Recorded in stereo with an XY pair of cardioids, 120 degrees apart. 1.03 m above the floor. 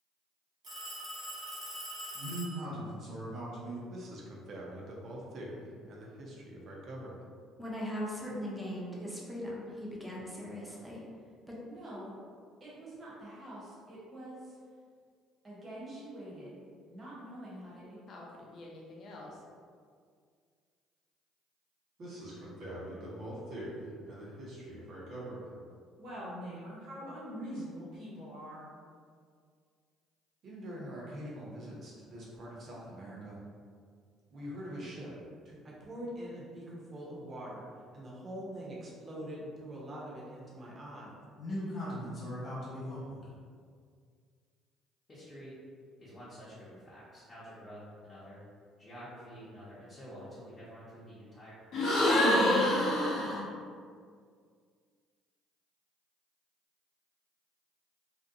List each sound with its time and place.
0.6 s a phone ringing: 55° right, 1.2 m
2.1 s a man speaking: 70° right, 1.4 m
3.9 s a man speaking: 50° right, 0.5 m
7.6 s a woman speaking: 5° right, 0.5 m
11.6 s a woman speaking: 25° right, 0.8 m
18.1 s a woman speaking: 50° left, 0.6 m
22.0 s a man speaking: 55° right, 1.2 m
26.0 s a woman speaking: 60° right, 1.3 m
30.4 s a man speaking: 45° right, 0.8 m
35.6 s a woman speaking: 35° right, 0.7 m
41.4 s a man speaking: 40° left, 1.2 m
45.1 s a man speaking: 25° left, 0.7 m
51.7 s a gasp: 55° left, 0.6 m